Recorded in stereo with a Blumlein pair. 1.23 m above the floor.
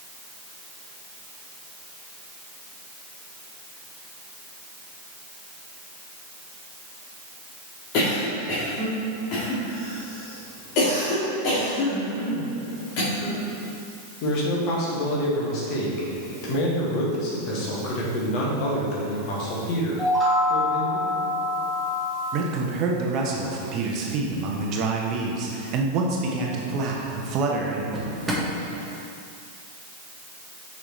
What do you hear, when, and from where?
7.9 s a cough: 45° left, 2 m
14.2 s a man speaking: 40° left, 1.8 m
20.0 s a chime: 5° left, 2.5 m
22.3 s a man speaking: 35° right, 0.9 m
27.9 s a drawer: 10° right, 1.4 m